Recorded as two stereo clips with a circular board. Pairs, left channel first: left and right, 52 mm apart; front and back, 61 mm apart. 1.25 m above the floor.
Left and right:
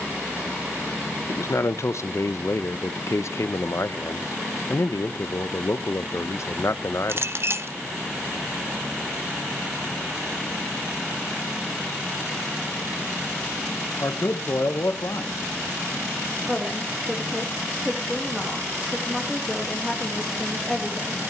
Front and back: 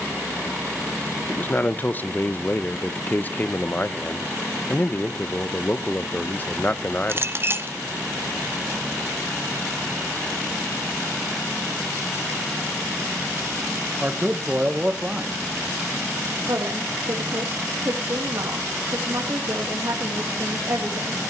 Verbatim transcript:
It was not until some days later that the case came into my hands, and in the interval, the local authorities had not been idle. Our good boil will apply. Well then, said the cook, cook being all, cook muffins good and happiness brings everything.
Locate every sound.
1.3 s a man speaking: 60° left, 0.6 m
7.1 s a clink: 130° right, 0.5 m
14.0 s a man speaking: 115° left, 1.2 m
16.5 s a woman speaking: 170° right, 1.7 m